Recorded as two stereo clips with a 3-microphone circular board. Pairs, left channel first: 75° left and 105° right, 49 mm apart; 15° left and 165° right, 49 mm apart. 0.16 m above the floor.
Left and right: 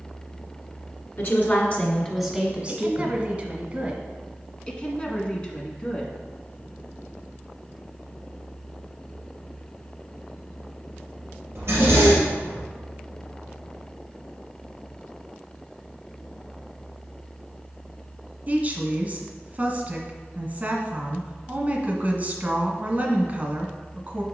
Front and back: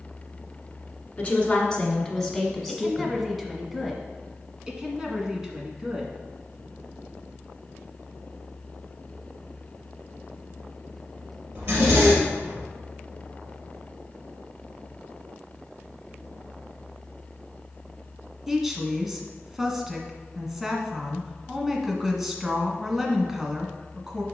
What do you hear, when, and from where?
1.2 s a woman speaking: 75° left, 1.9 m; by 3.1 s 105° right, 1.7 m
2.7 s a woman speaking: 80° right, 1.2 m
4.7 s a woman speaking: 130° left, 1.5 m
11.6 s a zipper: 135° right, 3 m
18.5 s a woman speaking: 85° right, 1.3 m